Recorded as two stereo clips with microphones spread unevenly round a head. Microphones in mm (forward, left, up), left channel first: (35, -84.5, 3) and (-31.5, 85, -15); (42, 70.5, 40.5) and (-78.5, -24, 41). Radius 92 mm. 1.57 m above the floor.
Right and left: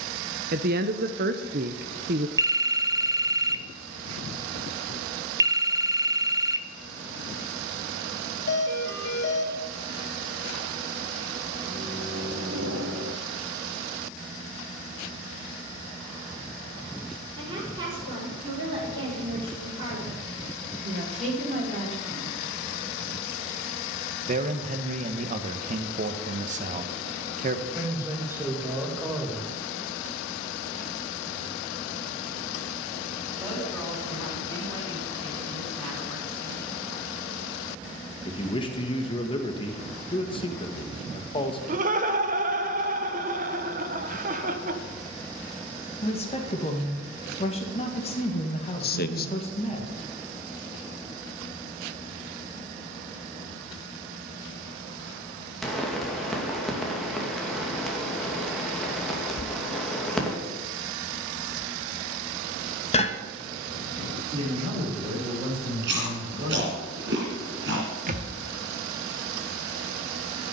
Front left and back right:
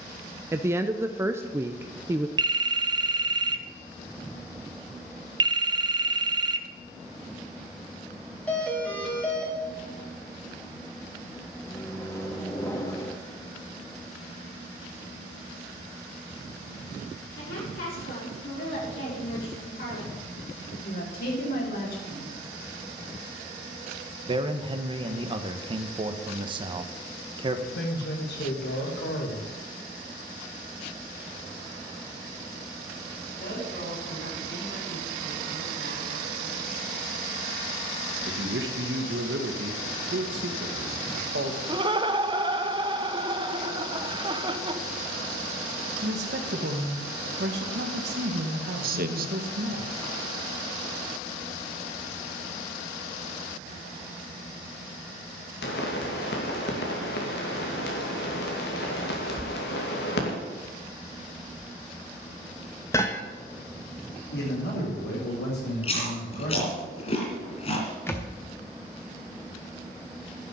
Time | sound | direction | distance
0.5 | a woman speaking | 145° left | 0.7 m
2.4 | a phone ringing | 175° left | 0.5 m
8.5 | a doorbell | 40° right | 2.5 m
11.7 | a microwave | 110° left | 1.9 m
17.4 | a woman speaking | 45° left | 7 m
20.8 | a woman speaking | 60° left | 5.5 m
24.3 | a man speaking | 160° left | 1.2 m
27.8 | a man speaking | 35° left | 3 m
33.4 | a woman speaking | 40° left | 7 m
38.2 | a man speaking | 130° right | 1.4 m
41.7 | laughter | 160° left | 1.4 m
46.0 | a woman speaking | 125° right | 2 m
48.8 | a man speaking | 110° right | 0.9 m
55.6 | a pop | 20° left | 2.5 m
59.4 | knocking | 35° right | 1.0 m
64.3 | a man speaking | 50° left | 4.5 m
65.8 | chewing | 85° left | 5 m
68.1 | a thud | 105° left | 1.5 m